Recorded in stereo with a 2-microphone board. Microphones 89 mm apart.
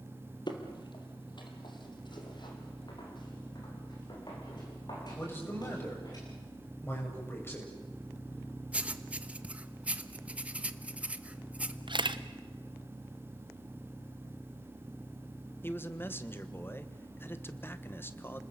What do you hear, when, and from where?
0.5 s footsteps: 55° left (ahead or behind), 2.5 m; by 6.2 s 50° left (ahead or behind), 9 m
5.2 s a man speaking: 25° left (ahead or behind), 7 m
8.7 s writing: 15° right (ahead or behind), 1.0 m
11.9 s a camera shutter: 60° right (ahead or behind), 1.0 m
15.6 s a man speaking: 25° left (ahead or behind), 1.4 m